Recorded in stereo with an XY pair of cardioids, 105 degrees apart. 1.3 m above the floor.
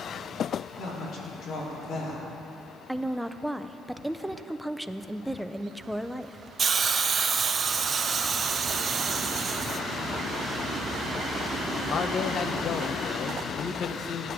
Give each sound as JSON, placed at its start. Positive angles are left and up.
{"t": 0.8, "sound": "a woman speaking", "azimuth_deg": 60, "distance_m": 4.0}
{"t": 2.9, "sound": "a woman speaking", "azimuth_deg": -10, "distance_m": 0.5}
{"t": 6.6, "sound": "a hiss", "azimuth_deg": -45, "distance_m": 0.7}
{"t": 11.9, "sound": "a man speaking", "azimuth_deg": 55, "distance_m": 1.0}